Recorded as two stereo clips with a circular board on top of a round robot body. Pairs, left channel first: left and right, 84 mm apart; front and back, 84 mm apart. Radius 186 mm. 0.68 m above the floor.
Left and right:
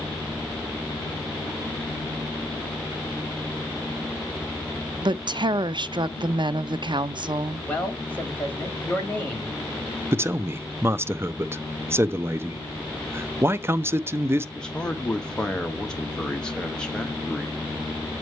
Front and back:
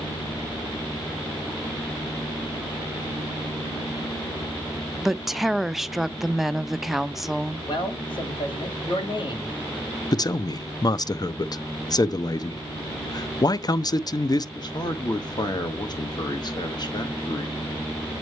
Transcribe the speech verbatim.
But terror struck the men of the council. Well, said the president, your name. But tell me, Master Herbert, said the lady, why comes it in this... His hardwood fire wasn't very satisfactory.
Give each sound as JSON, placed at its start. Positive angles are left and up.
{"t": 5.0, "sound": "a woman speaking", "azimuth_deg": -95, "distance_m": 0.6}
{"t": 7.7, "sound": "a man speaking", "azimuth_deg": 15, "distance_m": 2.0}
{"t": 10.1, "sound": "a man speaking", "azimuth_deg": -30, "distance_m": 0.6}
{"t": 14.6, "sound": "a man speaking", "azimuth_deg": 10, "distance_m": 1.6}